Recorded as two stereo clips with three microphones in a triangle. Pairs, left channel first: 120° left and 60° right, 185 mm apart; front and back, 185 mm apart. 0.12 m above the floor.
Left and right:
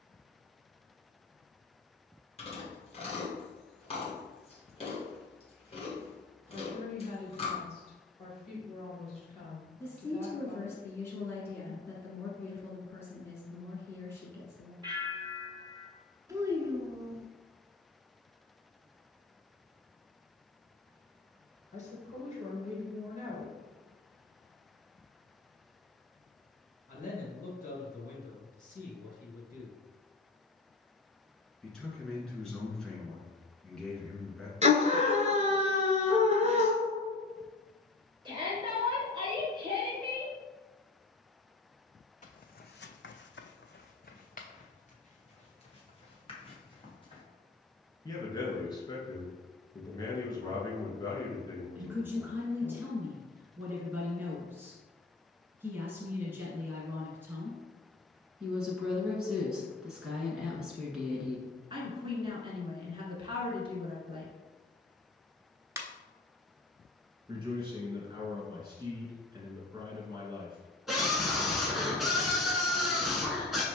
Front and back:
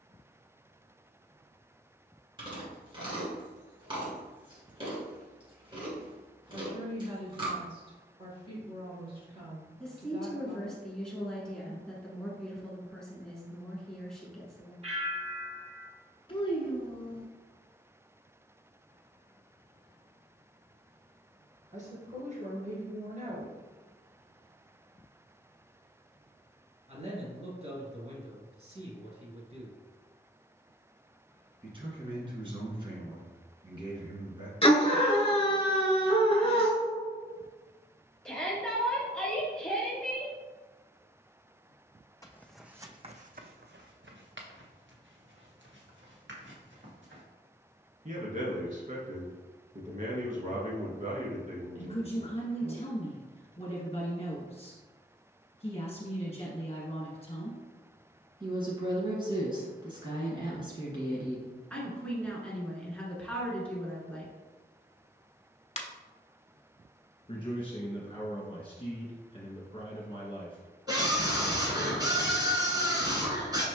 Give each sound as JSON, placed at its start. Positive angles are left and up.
{"t": 2.4, "sound": "chewing", "azimuth_deg": 140, "distance_m": 1.9}
{"t": 6.5, "sound": "a woman speaking", "azimuth_deg": 145, "distance_m": 2.0}
{"t": 9.8, "sound": "a woman speaking", "azimuth_deg": 80, "distance_m": 1.5}
{"t": 14.8, "sound": "a bell", "azimuth_deg": -130, "distance_m": 0.9}
{"t": 16.3, "sound": "a child speaking", "azimuth_deg": -10, "distance_m": 0.9}
{"t": 21.7, "sound": "a woman speaking", "azimuth_deg": 150, "distance_m": 2.0}
{"t": 26.9, "sound": "a man speaking", "azimuth_deg": 140, "distance_m": 1.9}
{"t": 31.6, "sound": "a man speaking", "azimuth_deg": -155, "distance_m": 1.6}
{"t": 34.6, "sound": "a scream", "azimuth_deg": -40, "distance_m": 1.3}
{"t": 38.2, "sound": "a shout", "azimuth_deg": -80, "distance_m": 1.6}
{"t": 42.2, "sound": "footsteps", "azimuth_deg": 75, "distance_m": 0.6}
{"t": 48.0, "sound": "a man speaking", "azimuth_deg": 180, "distance_m": 1.4}
{"t": 51.8, "sound": "a woman speaking", "azimuth_deg": 10, "distance_m": 1.5}
{"t": 58.4, "sound": "a woman speaking", "azimuth_deg": -145, "distance_m": 1.5}
{"t": 61.7, "sound": "a woman speaking", "azimuth_deg": -75, "distance_m": 1.2}
{"t": 65.8, "sound": "a ringtone", "azimuth_deg": 10, "distance_m": 0.6}
{"t": 67.3, "sound": "a man speaking", "azimuth_deg": -20, "distance_m": 1.8}
{"t": 70.9, "sound": "a scream", "azimuth_deg": -150, "distance_m": 1.1}